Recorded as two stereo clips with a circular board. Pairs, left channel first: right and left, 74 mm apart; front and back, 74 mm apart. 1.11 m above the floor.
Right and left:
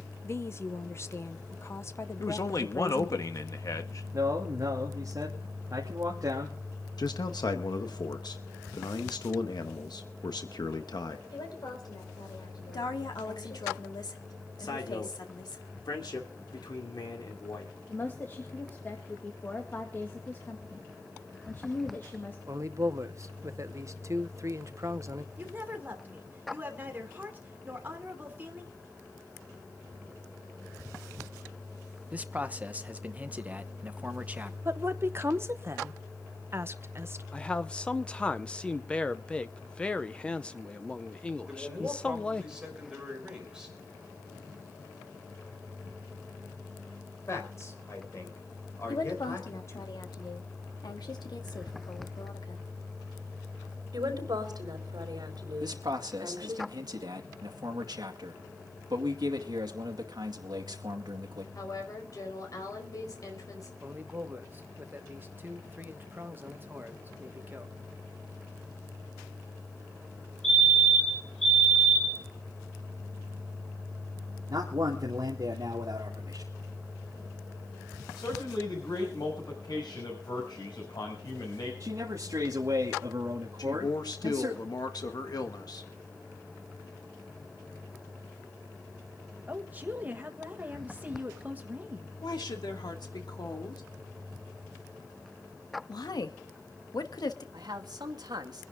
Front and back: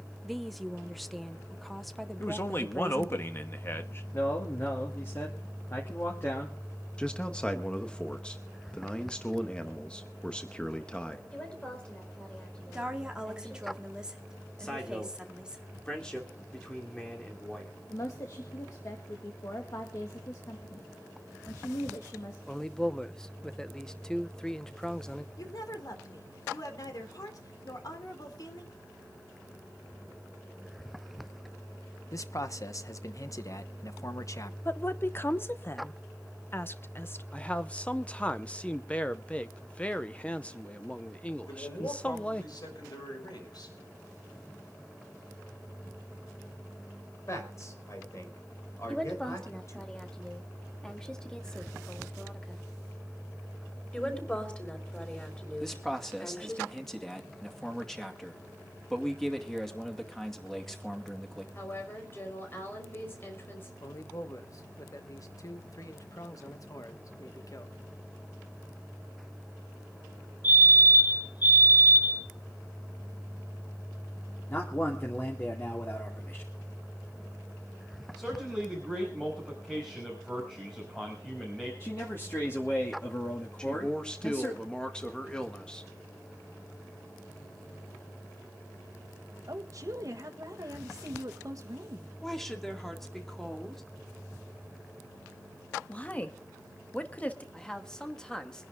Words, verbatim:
These, you understand, were caused by the... There was only one opening in the hedge. No, no, he said. I can walk down. Just outside one of the forts, the nine stolen animals were securely tied. Daria Alexandrovna listened. Side note, friendship between man and wife. The most that she could expect would be four or five days of his company. And she knew that she must... Only bulwarks, with at least two three-inch prongs on it. You've never loved me. You have neither heart nor honorable feeling. This process has been hinted at in a former chapter. But what becomes of them? Asked Esther. I have sometimes seen Bear baked very handsomely among the English, and some like... secondary rings. Facts, I think. Are you went to Boston that Friday afternoon, anxious to get sleep before Veronica. You went to Boston that Friday afternoon. This process has been hinted at in a former chapter, but we give it here as one of the kinds of lakes formed during the glacier. However, General Allenby's entrance... Only bulwarks, with at least two three-inch prongs on its horns, may be killed. Not one can land there now without our permission. Certainly the great multiplication of virtues upon human nature. She never strays away of her own accord. Or still the marks of her illness. Oh, Julia, how glad I am to see you at close range. Why should their hearts be cold? Why? What could have... I have sometimes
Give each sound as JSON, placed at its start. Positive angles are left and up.
{"t": 0.2, "sound": "a woman speaking", "azimuth_deg": -85, "distance_m": 0.8}
{"t": 2.2, "sound": "a man speaking", "azimuth_deg": -55, "distance_m": 1.3}
{"t": 4.1, "sound": "a man speaking", "azimuth_deg": 55, "distance_m": 2.5}
{"t": 7.0, "sound": "a man speaking", "azimuth_deg": -75, "distance_m": 1.0}
{"t": 11.3, "sound": "a woman speaking", "azimuth_deg": -75, "distance_m": 5.0}
{"t": 12.7, "sound": "a woman speaking", "azimuth_deg": -100, "distance_m": 2.0}
{"t": 14.6, "sound": "a man speaking", "azimuth_deg": -75, "distance_m": 2.5}
{"t": 17.9, "sound": "a woman speaking", "azimuth_deg": -35, "distance_m": 1.8}
{"t": 22.5, "sound": "a man speaking", "azimuth_deg": 80, "distance_m": 0.8}
{"t": 25.4, "sound": "a woman speaking", "azimuth_deg": 25, "distance_m": 3.0}
{"t": 32.1, "sound": "a man speaking", "azimuth_deg": 25, "distance_m": 0.9}
{"t": 34.6, "sound": "a woman speaking", "azimuth_deg": 45, "distance_m": 0.8}
{"t": 37.3, "sound": "a man speaking", "azimuth_deg": -40, "distance_m": 0.7}
{"t": 41.5, "sound": "a man speaking", "azimuth_deg": 10, "distance_m": 6.0}
{"t": 47.3, "sound": "a man speaking", "azimuth_deg": -45, "distance_m": 4.0}
{"t": 48.9, "sound": "a woman speaking", "azimuth_deg": -80, "distance_m": 1.8}
{"t": 53.9, "sound": "a woman speaking", "azimuth_deg": 75, "distance_m": 4.5}
{"t": 55.6, "sound": "a man speaking", "azimuth_deg": 85, "distance_m": 2.0}
{"t": 61.5, "sound": "a woman speaking", "azimuth_deg": -55, "distance_m": 4.5}
{"t": 63.8, "sound": "a man speaking", "azimuth_deg": 30, "distance_m": 1.3}
{"t": 70.4, "sound": "a fire alarm", "azimuth_deg": -10, "distance_m": 6.0}
{"t": 74.5, "sound": "a man speaking", "azimuth_deg": 60, "distance_m": 2.5}
{"t": 78.2, "sound": "a man speaking", "azimuth_deg": -75, "distance_m": 5.5}
{"t": 81.8, "sound": "a man speaking", "azimuth_deg": 50, "distance_m": 2.5}
{"t": 83.6, "sound": "a man speaking", "azimuth_deg": -75, "distance_m": 1.8}
{"t": 89.5, "sound": "a woman speaking", "azimuth_deg": 155, "distance_m": 1.4}
{"t": 92.2, "sound": "a woman speaking", "azimuth_deg": -85, "distance_m": 2.5}
{"t": 95.9, "sound": "a woman speaking", "azimuth_deg": -70, "distance_m": 1.1}
{"t": 97.5, "sound": "a man speaking", "azimuth_deg": 80, "distance_m": 1.8}